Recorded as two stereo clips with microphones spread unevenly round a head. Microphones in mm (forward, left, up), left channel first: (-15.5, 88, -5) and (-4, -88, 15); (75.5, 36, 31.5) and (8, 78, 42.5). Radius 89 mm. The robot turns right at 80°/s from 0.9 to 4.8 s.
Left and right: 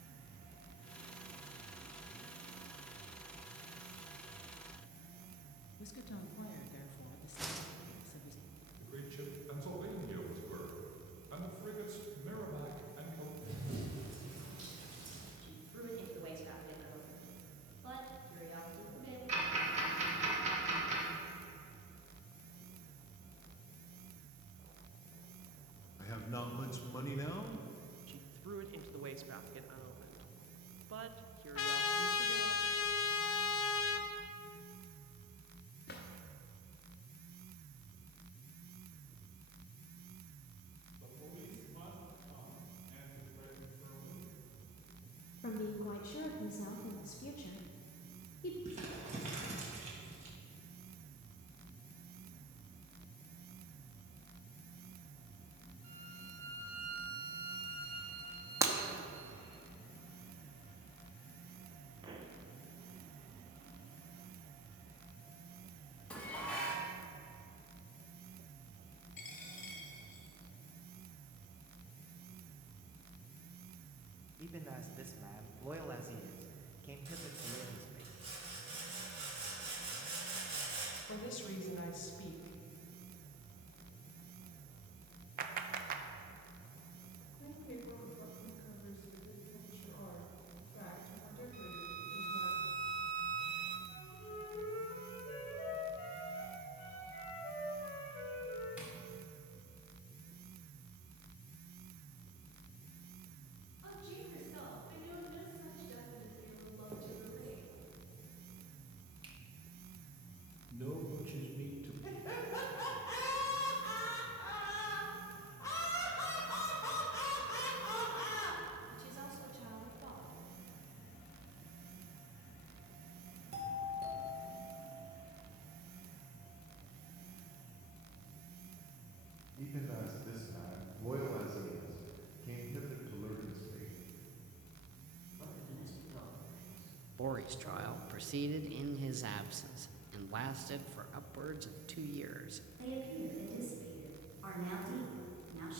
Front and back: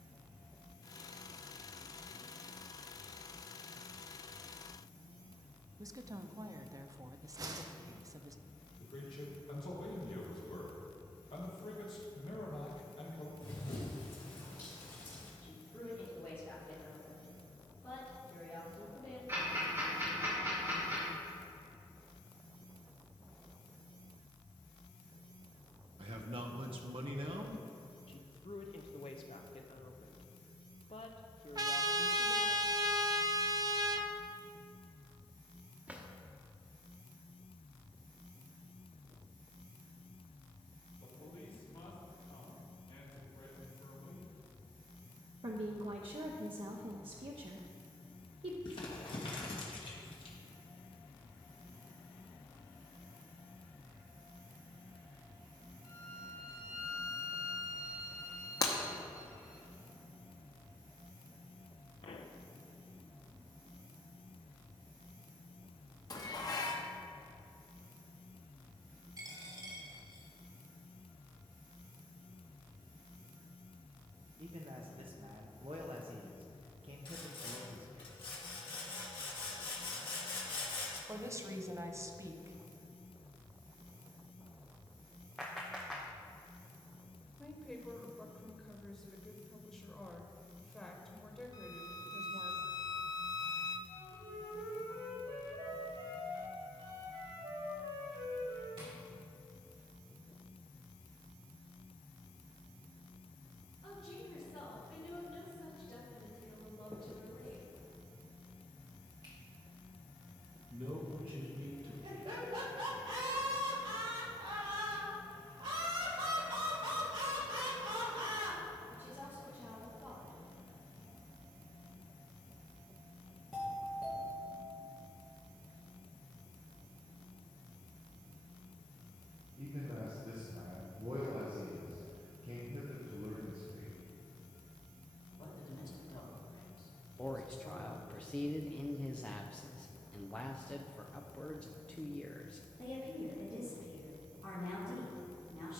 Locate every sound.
5.8 s a woman speaking: 100° left, 0.7 m
7.4 s a whoosh: 175° left, 0.6 m
8.8 s a man speaking: 65° right, 1.7 m
13.4 s running footsteps: 30° right, 3.5 m; by 15.3 s 45° right, 4.5 m
15.4 s a woman speaking: 105° right, 2 m
19.3 s ticking: 140° right, 2 m
26.0 s a man speaking: 165° left, 0.7 m
28.1 s a woman speaking: 75° right, 0.6 m
31.6 s a trumpet: 110° left, 0.8 m
35.9 s a drawer: 90° left, 1.0 m
41.0 s a man speaking: 35° right, 3 m
45.4 s a woman speaking: 135° left, 0.7 m
48.6 s crumpling: 30° right, 1.7 m
55.8 s a violin: 95° right, 1.9 m
58.6 s breaking glass: 40° right, 0.8 m
62.0 s a pop: 20° right, 0.7 m
66.1 s dishes clattering: 10° left, 1.1 m
69.2 s a dropped coin: 135° left, 2 m
74.4 s a man speaking: 165° right, 0.9 m
77.0 s sawing: 25° right, 2.5 m
81.1 s a woman speaking: 95° left, 1.2 m
85.4 s a clap: 120° right, 0.7 m
87.4 s a woman speaking: 50° left, 1.1 m
91.5 s a violin: 45° right, 0.6 m
93.9 s a flute: 155° left, 3 m
98.8 s tapping: 165° right, 2.5 m
103.8 s a woman speaking: 75° right, 2.5 m
106.9 s a finger snap: 150° right, 1.2 m
110.7 s a man speaking: 165° right, 1.6 m
112.0 s laughter: 165° left, 2.5 m
118.9 s a woman speaking: 135° right, 1.9 m
123.5 s a doorbell: 125° right, 1.9 m
129.6 s a man speaking: 160° right, 1.0 m
135.4 s a man speaking: 10° right, 3 m
137.2 s a man speaking: 115° right, 0.5 m
142.8 s a woman speaking: 95° right, 1.8 m